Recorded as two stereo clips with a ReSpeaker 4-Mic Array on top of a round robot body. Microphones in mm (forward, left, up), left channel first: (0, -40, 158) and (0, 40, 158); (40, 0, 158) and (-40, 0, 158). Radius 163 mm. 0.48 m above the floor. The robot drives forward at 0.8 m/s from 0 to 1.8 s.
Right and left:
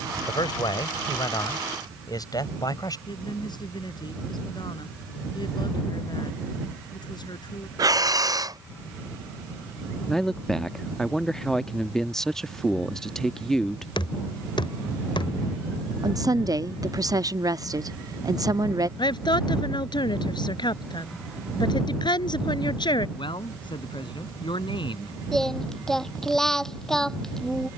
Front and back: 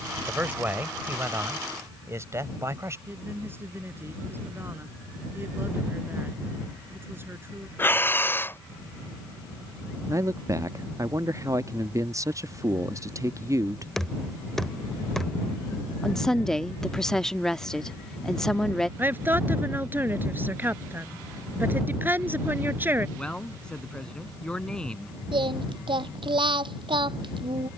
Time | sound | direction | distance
0.3 | a man speaking | 110° right | ?
3.1 | a woman speaking | 115° right | ?
7.8 | breathing | 60° left | ?
10.1 | a man speaking | 170° right | ?
14.0 | knocking | 85° right | ?
16.0 | a woman speaking | 85° left | ?
19.0 | a woman speaking | 115° right | ?
23.2 | a man speaking | 80° right | ?
25.3 | singing | 175° right | ?